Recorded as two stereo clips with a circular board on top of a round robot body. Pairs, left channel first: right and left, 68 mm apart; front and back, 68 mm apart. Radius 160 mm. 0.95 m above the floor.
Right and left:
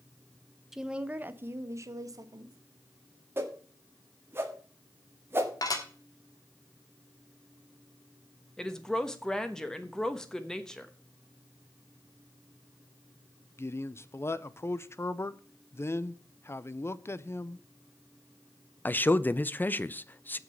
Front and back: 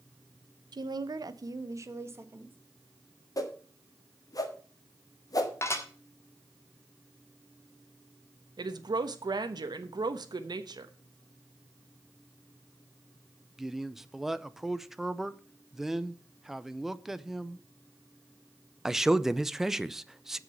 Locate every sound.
0.7 s a woman speaking: 175° left, 0.9 m; by 2.6 s 120° left, 1.3 m
3.4 s a whoosh: 30° left, 1.7 m
5.6 s dishes clattering: 55° right, 1.6 m
8.6 s a woman speaking: 170° right, 1.2 m
13.6 s a man speaking: 100° right, 0.8 m
18.9 s a man speaking: 105° right, 0.7 m